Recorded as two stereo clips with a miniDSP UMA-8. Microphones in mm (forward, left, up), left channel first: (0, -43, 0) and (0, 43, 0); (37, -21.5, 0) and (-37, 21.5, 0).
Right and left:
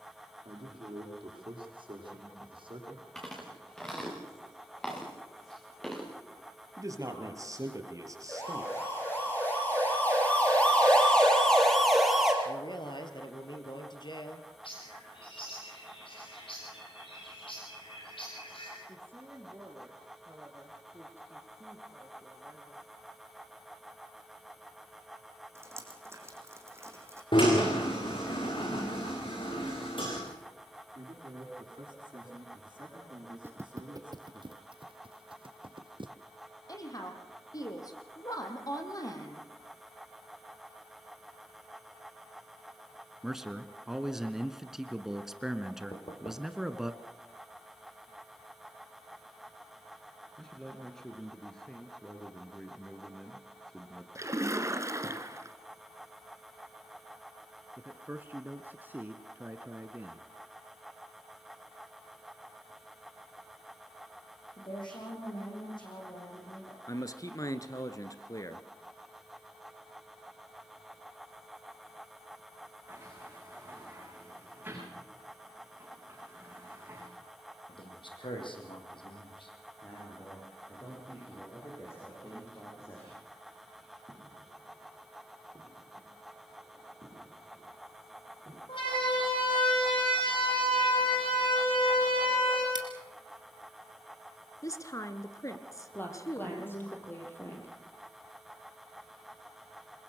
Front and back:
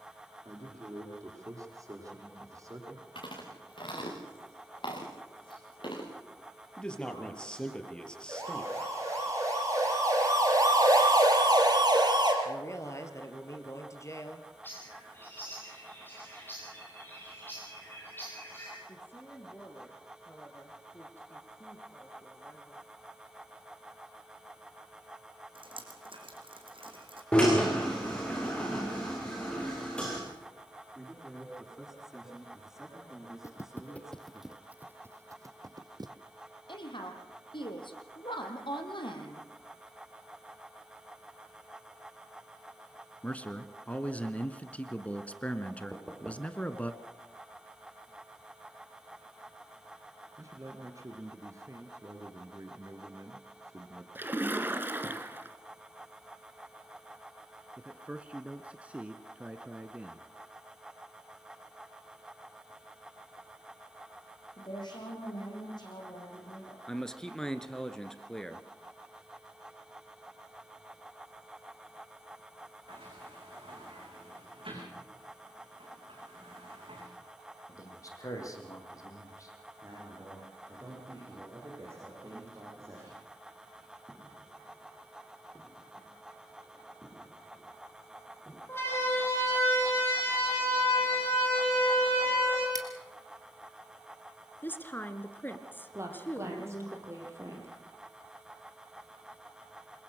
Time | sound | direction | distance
0.5 | a man speaking | 100° left | 6 m
3.1 | chewing | 10° right | 5 m
6.8 | a man speaking | 50° left | 3.5 m
8.3 | a siren | 150° right | 9 m
12.4 | a man speaking | 80° right | 3 m
14.6 | a bird | 95° right | 9 m
18.9 | a woman speaking | 35° left | 3 m
25.6 | dripping | 150° left | 3.5 m
27.3 | a drill | 110° right | 6.5 m
30.9 | a man speaking | 65° left | 8.5 m
33.4 | footsteps | 25° left | 0.8 m
36.7 | a woman speaking | 45° right | 4 m
43.2 | a man speaking | 15° left | 1.2 m
45.9 | knocking | 120° right | 3 m
50.4 | a man speaking | 170° right | 2.5 m
54.1 | a splash | 100° left | 1.5 m
57.8 | a man speaking | 100° left | 1.1 m
64.6 | a woman speaking | 65° right | 7 m
66.9 | a man speaking | 110° right | 1.4 m
72.9 | a sliding door | 155° left | 7.5 m
77.7 | a man speaking | 80° right | 5.5 m
79.8 | a man speaking | 150° right | 7.5 m
84.1 | footsteps | 80° left | 2.5 m
88.7 | a siren | 90° right | 6.5 m
92.8 | scissors | 110° left | 2.5 m
94.6 | a woman speaking | 85° right | 1.5 m
95.9 | a woman speaking | 155° right | 5 m